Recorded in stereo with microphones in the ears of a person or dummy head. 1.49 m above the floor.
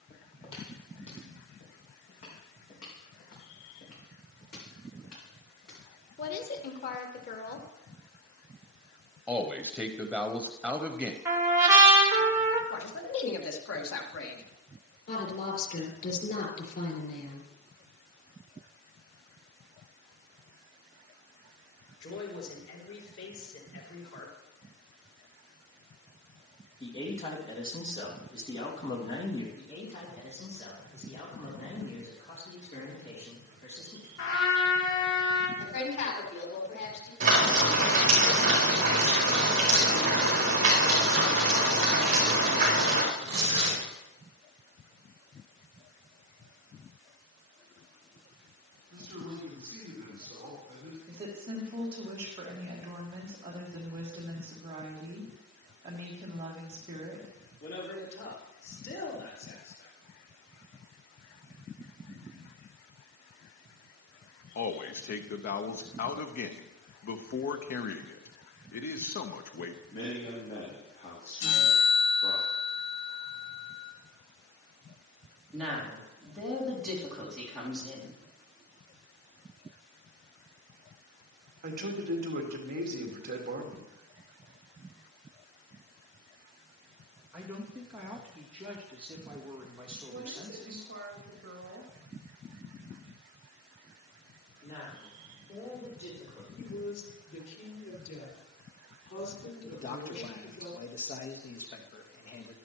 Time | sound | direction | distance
0.1 | footsteps | 25° left (ahead or behind) | 3 m
6.2 | a woman speaking | 60° left (ahead or behind) | 1.2 m
9.3 | a man speaking | 5° left (ahead or behind) | 0.7 m
11.2 | a trumpet | 25° right (ahead or behind) | 1.8 m
12.7 | a man speaking | 85° left | 1.8 m
15.1 | a woman speaking | 65° left (ahead or behind) | 5 m
22.0 | a man speaking | 85° left | 5.5 m
26.8 | a man speaking | 25° left (ahead or behind) | 2.5 m
29.6 | a man speaking | 30° left (ahead or behind) | 3.5 m
34.2 | a trumpet | 85° left | 3.5 m
35.6 | a woman speaking | 75° left (ahead or behind) | 5.5 m
37.2 | frying | 50° right (ahead or behind) | 4 m
43.1 | tearing paper | 40° right (ahead or behind) | 5.5 m
48.9 | a man speaking | 35° right (ahead or behind) | 4 m
51.1 | a woman speaking | 35° right (ahead or behind) | 3 m
57.6 | a man speaking | 75° left (ahead or behind) | 4 m
64.5 | a man speaking | 50° left (ahead or behind) | 1.0 m
69.9 | a man speaking | 30° left (ahead or behind) | 3 m
71.4 | a bell | 60° left (ahead or behind) | 4 m
75.5 | a woman speaking | centre (ahead or behind) | 3.5 m
81.6 | a man speaking | 55° right (ahead or behind) | 1.9 m
87.3 | a man speaking | 10° right (ahead or behind) | 2.5 m
90.1 | a woman speaking | 65° right (ahead or behind) | 2.5 m
94.6 | a woman speaking | 35° left (ahead or behind) | 4.5 m
96.6 | a woman speaking | 70° left (ahead or behind) | 5.5 m
99.7 | a man speaking | 45° left (ahead or behind) | 1.5 m